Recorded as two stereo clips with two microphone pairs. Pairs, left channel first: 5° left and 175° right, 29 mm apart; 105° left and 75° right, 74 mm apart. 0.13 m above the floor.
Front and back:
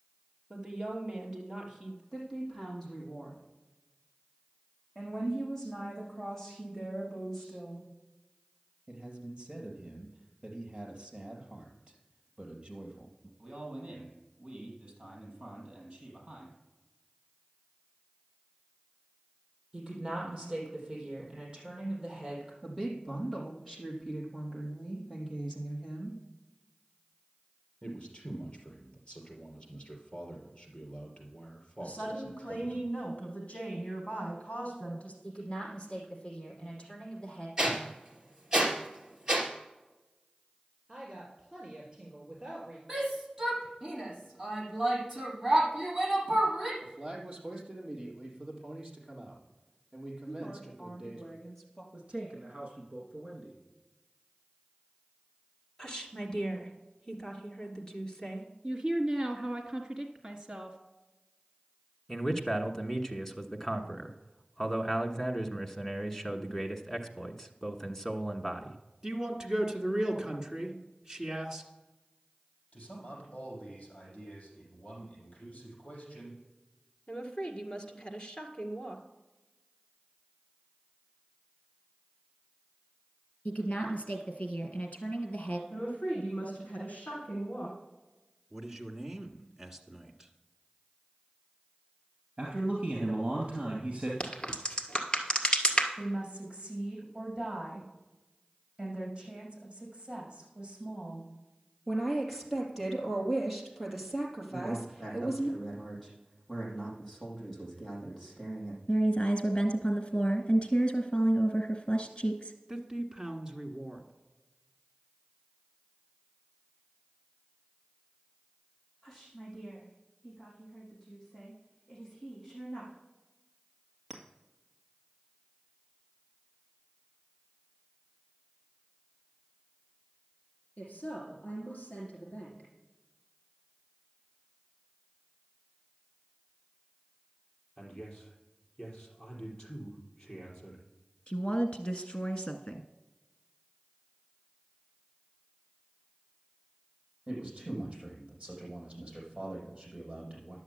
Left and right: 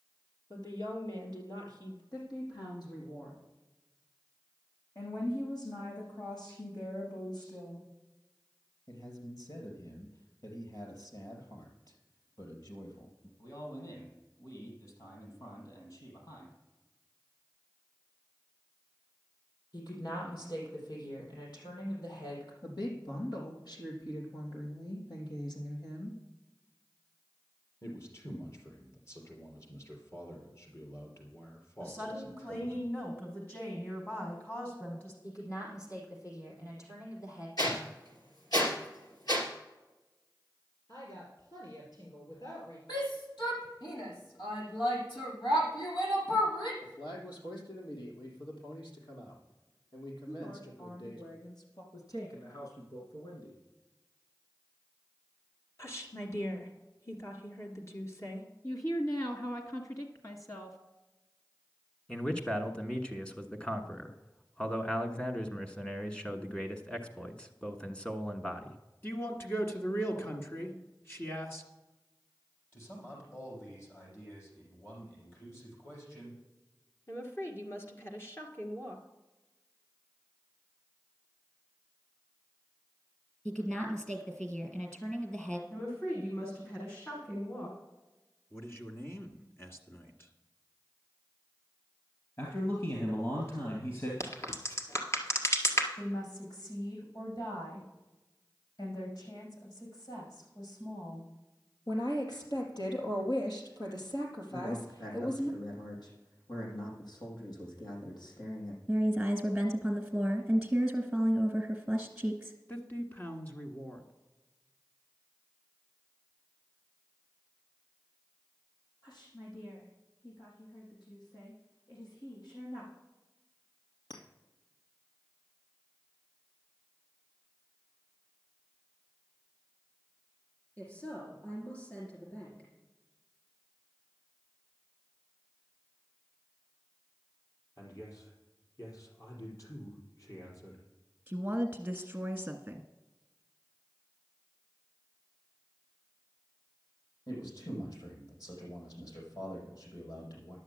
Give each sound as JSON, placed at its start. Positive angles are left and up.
{"t": 0.5, "sound": "a woman speaking", "azimuth_deg": 115, "distance_m": 3.0}
{"t": 2.1, "sound": "a woman speaking", "azimuth_deg": 90, "distance_m": 6.5}
{"t": 5.0, "sound": "a woman speaking", "azimuth_deg": 80, "distance_m": 7.5}
{"t": 8.9, "sound": "a man speaking", "azimuth_deg": 135, "distance_m": 3.0}
{"t": 13.4, "sound": "a man speaking", "azimuth_deg": 130, "distance_m": 4.5}
{"t": 19.7, "sound": "a woman speaking", "azimuth_deg": 120, "distance_m": 4.5}
{"t": 22.6, "sound": "a woman speaking", "azimuth_deg": 90, "distance_m": 4.0}
{"t": 27.8, "sound": "a man speaking", "azimuth_deg": 60, "distance_m": 3.0}
{"t": 31.8, "sound": "a woman speaking", "azimuth_deg": 45, "distance_m": 5.5}
{"t": 35.2, "sound": "a woman speaking", "azimuth_deg": 65, "distance_m": 5.0}
{"t": 37.6, "sound": "a whoosh", "azimuth_deg": 120, "distance_m": 3.0}
{"t": 40.9, "sound": "a woman speaking", "azimuth_deg": 125, "distance_m": 3.0}
{"t": 42.9, "sound": "a shout", "azimuth_deg": 105, "distance_m": 6.0}
{"t": 46.8, "sound": "a man speaking", "azimuth_deg": 115, "distance_m": 3.5}
{"t": 50.3, "sound": "a woman speaking", "azimuth_deg": 90, "distance_m": 3.5}
{"t": 51.9, "sound": "a man speaking", "azimuth_deg": 135, "distance_m": 5.0}
{"t": 55.8, "sound": "a woman speaking", "azimuth_deg": 70, "distance_m": 2.5}
{"t": 58.6, "sound": "a woman speaking", "azimuth_deg": 120, "distance_m": 1.5}
{"t": 62.1, "sound": "a man speaking", "azimuth_deg": 60, "distance_m": 1.1}
{"t": 69.0, "sound": "a man speaking", "azimuth_deg": 130, "distance_m": 1.9}
{"t": 72.7, "sound": "a man speaking", "azimuth_deg": 55, "distance_m": 6.0}
{"t": 77.1, "sound": "a woman speaking", "azimuth_deg": 60, "distance_m": 2.0}
{"t": 83.5, "sound": "a woman speaking", "azimuth_deg": 30, "distance_m": 2.5}
{"t": 85.7, "sound": "a woman speaking", "azimuth_deg": 45, "distance_m": 5.5}
{"t": 88.5, "sound": "a man speaking", "azimuth_deg": 120, "distance_m": 1.7}
{"t": 92.4, "sound": "a man speaking", "azimuth_deg": 145, "distance_m": 2.5}
{"t": 94.2, "sound": "a crack", "azimuth_deg": 60, "distance_m": 1.6}
{"t": 96.0, "sound": "a woman speaking", "azimuth_deg": 125, "distance_m": 6.0}
{"t": 101.9, "sound": "a woman speaking", "azimuth_deg": 95, "distance_m": 4.0}
{"t": 104.5, "sound": "a man speaking", "azimuth_deg": 90, "distance_m": 5.0}
{"t": 108.9, "sound": "a woman speaking", "azimuth_deg": 10, "distance_m": 1.3}
{"t": 112.7, "sound": "a woman speaking", "azimuth_deg": 140, "distance_m": 1.5}
{"t": 119.0, "sound": "a woman speaking", "azimuth_deg": 90, "distance_m": 5.5}
{"t": 124.1, "sound": "a clink", "azimuth_deg": 110, "distance_m": 2.0}
{"t": 130.8, "sound": "a woman speaking", "azimuth_deg": 40, "distance_m": 6.0}
{"t": 137.8, "sound": "a man speaking", "azimuth_deg": 70, "distance_m": 4.5}
{"t": 141.3, "sound": "a woman speaking", "azimuth_deg": -15, "distance_m": 1.2}
{"t": 147.3, "sound": "a man speaking", "azimuth_deg": 125, "distance_m": 5.5}